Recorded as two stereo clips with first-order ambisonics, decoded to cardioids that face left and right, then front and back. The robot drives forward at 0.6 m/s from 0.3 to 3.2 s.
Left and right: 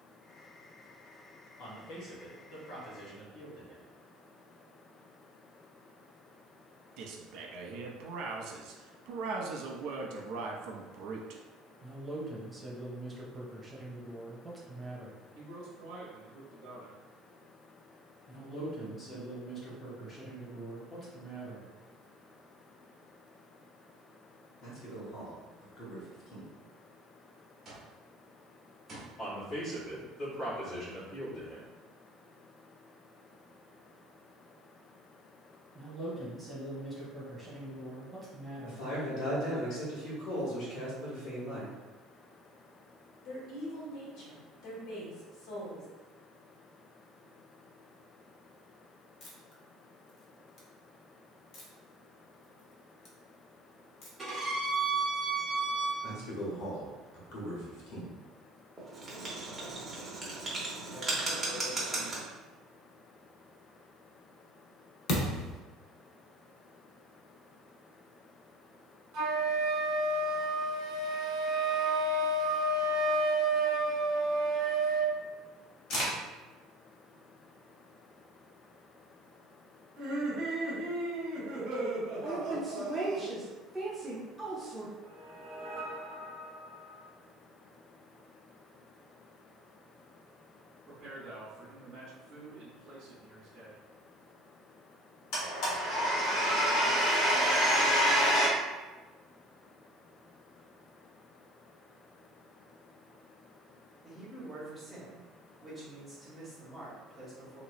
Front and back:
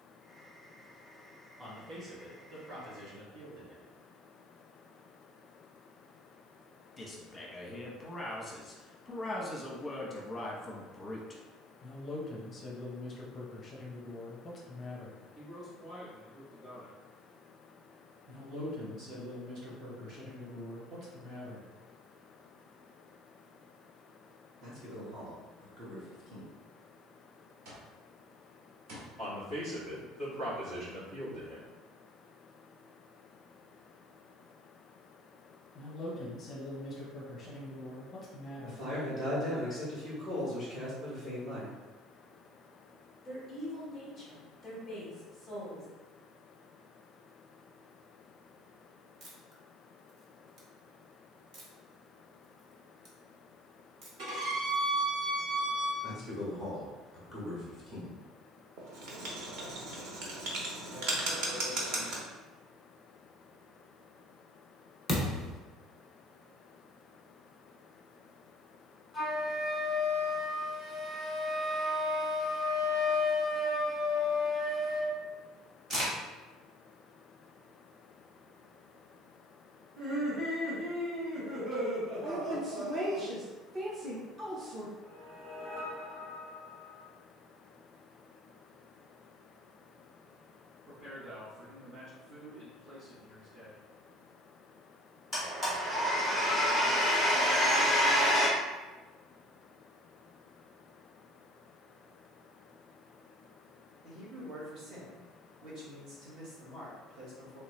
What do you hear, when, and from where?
1.6 s a man speaking: 100° left, 1.2 m; by 3.8 s 140° left, 1.6 m
7.0 s a man speaking: 75° right, 0.7 m
11.8 s a man speaking: 20° right, 0.5 m
15.3 s a man speaking: 105° right, 0.8 m
18.3 s a man speaking: 145° left, 1.1 m
24.6 s a man speaking: 135° left, 1.4 m
27.6 s an alarm clock: 165° right, 1.5 m
29.2 s a man speaking: 135° left, 1.9 m
35.8 s a man speaking: 5° right, 0.8 m
38.6 s a man speaking: 105° left, 1.4 m
43.2 s a woman speaking: 95° left, 1.6 m
49.2 s a camera shutter: 130° left, 0.9 m
54.2 s a violin: 170° right, 1.6 m
56.0 s a man speaking: 90° left, 1.4 m
58.8 s writing: 170° right, 0.8 m
65.1 s a thud: 95° left, 1.0 m
69.1 s a flute: 70° right, 0.8 m
75.9 s a crack: 120° left, 1.4 m
80.0 s laughter: 135° right, 1.4 m
82.2 s a woman speaking: 175° right, 0.7 m
85.0 s a whoosh: 170° left, 2.0 m
90.8 s a man speaking: 145° right, 1.0 m
95.3 s a blender: 105° left, 1.3 m
104.0 s a man speaking: 175° right, 1.1 m